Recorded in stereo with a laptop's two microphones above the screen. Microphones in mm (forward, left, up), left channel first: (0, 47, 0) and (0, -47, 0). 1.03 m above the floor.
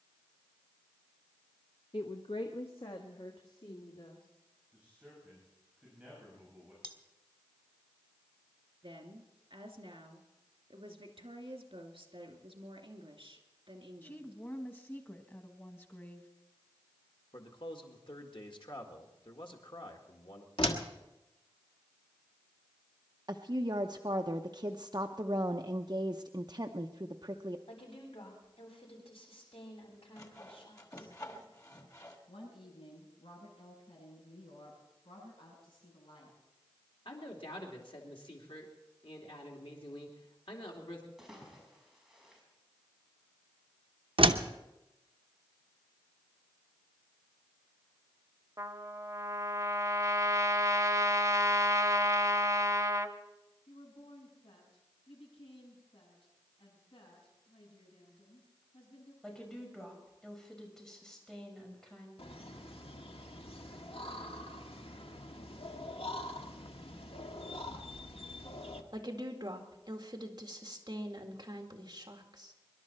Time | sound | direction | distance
1.9 | a woman speaking | 65° left (ahead or behind) | 0.9 m
4.7 | a man speaking | 15° right (ahead or behind) | 7.5 m
6.8 | cutlery clinking | 60° right (ahead or behind) | 1.4 m
8.8 | a woman speaking | 65° right (ahead or behind) | 2.5 m
14.0 | a woman speaking | 20° left (ahead or behind) | 1.2 m
17.3 | a man speaking | 55° left (ahead or behind) | 1.8 m
20.6 | a door slam | 65° left (ahead or behind) | 1.4 m
23.3 | a woman speaking | 50° right (ahead or behind) | 0.7 m
27.7 | a woman speaking | 80° left | 7.5 m
30.2 | sawing | 35° left (ahead or behind) | 1.4 m
32.3 | a woman speaking | 65° left (ahead or behind) | 9 m
37.0 | a man speaking | 70° left (ahead or behind) | 3 m
41.2 | a splash | 5° right (ahead or behind) | 5.5 m
44.2 | a door slam | 70° right (ahead or behind) | 0.8 m
48.6 | a trumpet | 35° right (ahead or behind) | 0.7 m
53.7 | a woman speaking | 75° left (ahead or behind) | 7.5 m
59.2 | a woman speaking | 5° left (ahead or behind) | 5.5 m
62.2 | laughter | 85° left | 1.7 m
68.9 | a woman speaking | 45° right (ahead or behind) | 2 m